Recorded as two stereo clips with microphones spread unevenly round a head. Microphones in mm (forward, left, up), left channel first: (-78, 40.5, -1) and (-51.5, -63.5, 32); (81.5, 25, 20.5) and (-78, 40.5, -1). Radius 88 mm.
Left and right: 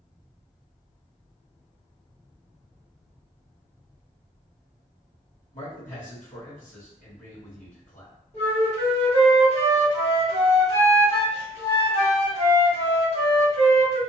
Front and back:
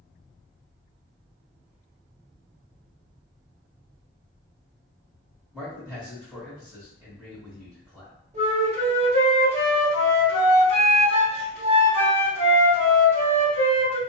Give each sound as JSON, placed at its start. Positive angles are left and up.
{"t": 5.5, "sound": "a man speaking", "azimuth_deg": 85, "distance_m": 1.5}
{"t": 8.3, "sound": "a flute", "azimuth_deg": 125, "distance_m": 1.8}